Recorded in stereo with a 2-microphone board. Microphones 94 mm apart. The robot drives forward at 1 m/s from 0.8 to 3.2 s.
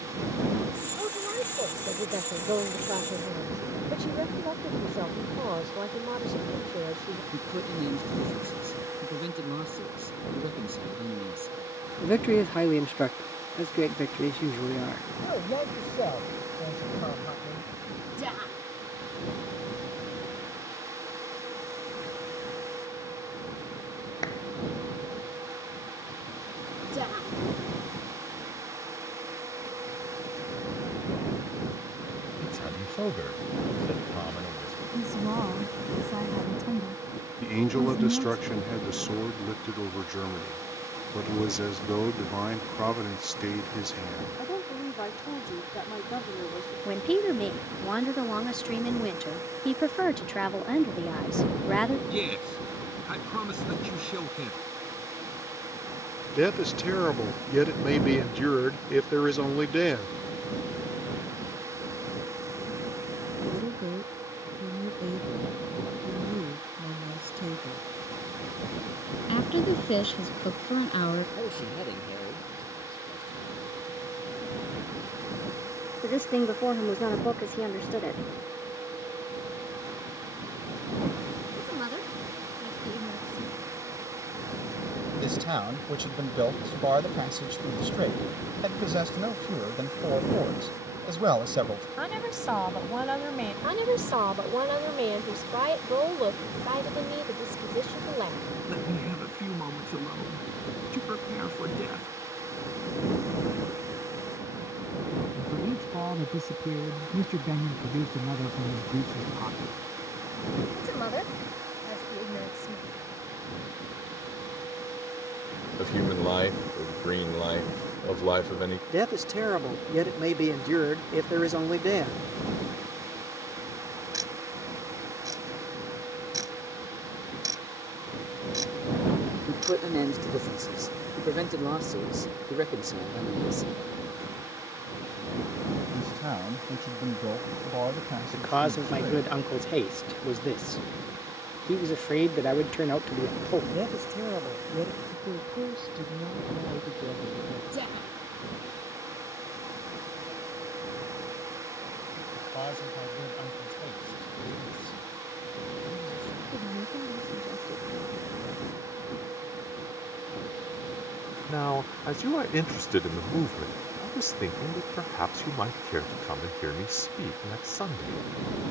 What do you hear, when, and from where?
1.0 s a woman speaking: 35° right (ahead or behind); by 7.2 s 55° right (ahead or behind)
7.3 s a man speaking: 80° right
12.0 s a man speaking: 20° left (ahead or behind)
15.2 s a man speaking: 65° left (ahead or behind)
18.2 s a woman speaking: 15° right (ahead or behind)
24.2 s a clap: 40° left (ahead or behind)
26.9 s a woman speaking: 50° right (ahead or behind)
32.4 s a man speaking: 10° left (ahead or behind)
34.9 s a woman speaking: 35° right (ahead or behind)
37.4 s a man speaking: 5° right (ahead or behind)
44.4 s a woman speaking: 40° left (ahead or behind)
46.9 s a woman speaking: 10° left (ahead or behind)
52.1 s a man speaking: 10° right (ahead or behind)
56.3 s a man speaking: centre (ahead or behind)
63.5 s a woman speaking: 80° right
69.3 s a woman speaking: 80° left
71.3 s a man speaking: 60° left (ahead or behind)
76.0 s a woman speaking: 20° left (ahead or behind)
81.6 s a woman speaking: 50° right (ahead or behind)
85.2 s a man speaking: 55° right (ahead or behind)
92.0 s a woman speaking: 5° right (ahead or behind)
93.6 s a woman speaking: 65° right (ahead or behind)
98.7 s a man speaking: 20° right (ahead or behind)
105.3 s a man speaking: 35° right (ahead or behind)
110.8 s a woman speaking: 40° left (ahead or behind)
115.8 s a man speaking: 50° left (ahead or behind)
118.9 s a man speaking: 35° right (ahead or behind)
124.1 s ticking: 40° right (ahead or behind)
129.5 s a man speaking: 40° right (ahead or behind)
135.9 s a man speaking: 50° right (ahead or behind)
138.3 s a man speaking: 10° left (ahead or behind)
143.7 s a man speaking: 30° right (ahead or behind)
145.1 s a woman speaking: 55° right (ahead or behind)
147.7 s a woman speaking: 80° right
152.3 s a man speaking: 70° left (ahead or behind)
156.5 s a woman speaking: 70° right (ahead or behind)
161.5 s a man speaking: 25° left (ahead or behind)